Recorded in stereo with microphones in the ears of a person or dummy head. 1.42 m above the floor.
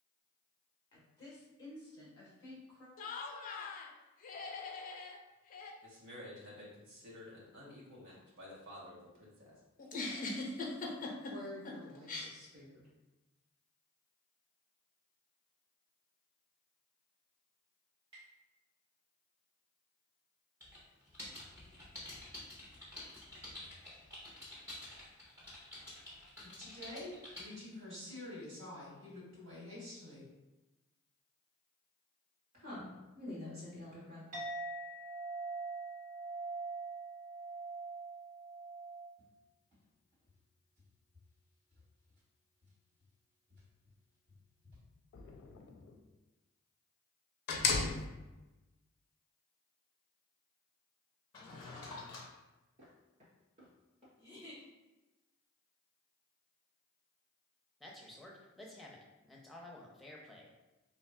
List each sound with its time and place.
0.9 s a woman speaking: 20° left (ahead or behind), 1.5 m
3.0 s laughter: 45° left (ahead or behind), 0.5 m
5.8 s a man speaking: 55° right (ahead or behind), 1.0 m
9.8 s a giggle: 40° left (ahead or behind), 0.6 m
11.3 s a woman speaking: 40° right (ahead or behind), 0.9 m
18.1 s tapping: 30° right (ahead or behind), 1.1 m
20.6 s typing on a keyboard: 10° right (ahead or behind), 0.7 m
26.4 s a woman speaking: 85° right, 1.9 m
32.5 s a woman speaking: 55° right (ahead or behind), 1.4 m
34.3 s a clink: 55° right (ahead or behind), 1.5 m
39.2 s a cupboard door: 60° right (ahead or behind), 1.7 m
45.1 s a splash: 65° left (ahead or behind), 0.5 m
47.5 s a door slam: 60° left (ahead or behind), 0.6 m
51.3 s a drawer: 20° left (ahead or behind), 0.6 m
52.8 s footsteps: 30° right (ahead or behind), 1.7 m; by 54.1 s 10° right (ahead or behind), 1.4 m
54.2 s a giggle: 15° right (ahead or behind), 1.9 m
57.8 s a man speaking: centre (ahead or behind), 0.6 m